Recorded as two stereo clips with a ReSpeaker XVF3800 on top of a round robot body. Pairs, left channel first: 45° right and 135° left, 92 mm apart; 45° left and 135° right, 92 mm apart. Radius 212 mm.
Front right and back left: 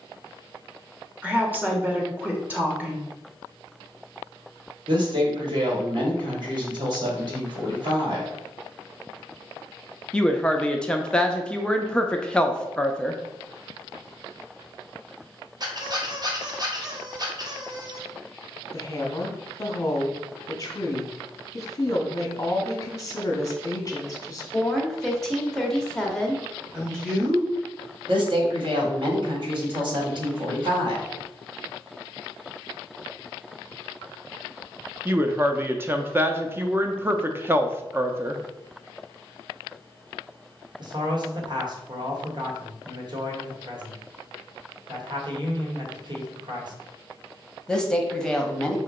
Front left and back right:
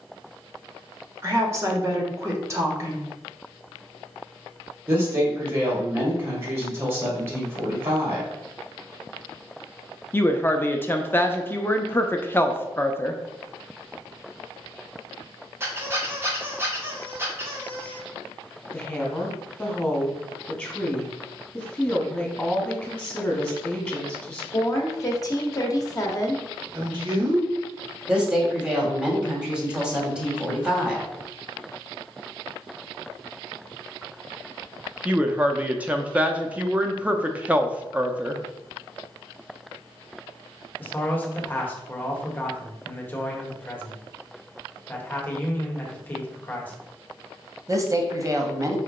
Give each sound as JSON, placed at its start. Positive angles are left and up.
{"t": 1.2, "sound": "a woman speaking", "azimuth_deg": -170, "distance_m": 1.4}
{"t": 4.9, "sound": "a woman speaking", "azimuth_deg": 165, "distance_m": 2.0}
{"t": 10.1, "sound": "a woman speaking", "azimuth_deg": 20, "distance_m": 0.8}
{"t": 15.6, "sound": "a squeak", "azimuth_deg": 165, "distance_m": 1.2}
{"t": 18.7, "sound": "a woman speaking", "azimuth_deg": -20, "distance_m": 1.5}
{"t": 24.5, "sound": "a woman speaking", "azimuth_deg": 40, "distance_m": 1.3}
{"t": 26.7, "sound": "a man speaking", "azimuth_deg": -165, "distance_m": 2.5}
{"t": 28.1, "sound": "a woman speaking", "azimuth_deg": 150, "distance_m": 1.9}
{"t": 35.0, "sound": "a woman speaking", "azimuth_deg": 165, "distance_m": 0.8}
{"t": 40.8, "sound": "a man speaking", "azimuth_deg": 110, "distance_m": 1.3}
{"t": 47.7, "sound": "a woman speaking", "azimuth_deg": -120, "distance_m": 1.2}